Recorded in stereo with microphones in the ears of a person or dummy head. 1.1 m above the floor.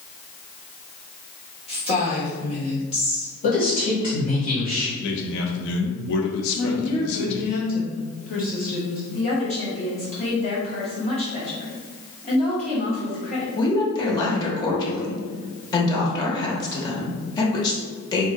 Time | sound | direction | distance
1.7 | a woman speaking | 30° left (ahead or behind) | 1.3 m
3.4 | a man speaking | 40° left (ahead or behind) | 1.5 m
5.0 | a man speaking | 65° left (ahead or behind) | 0.8 m
6.5 | a woman speaking | 40° left (ahead or behind) | 1.2 m
9.1 | a woman speaking | 35° left (ahead or behind) | 1.5 m
13.6 | a woman speaking | 25° left (ahead or behind) | 1.0 m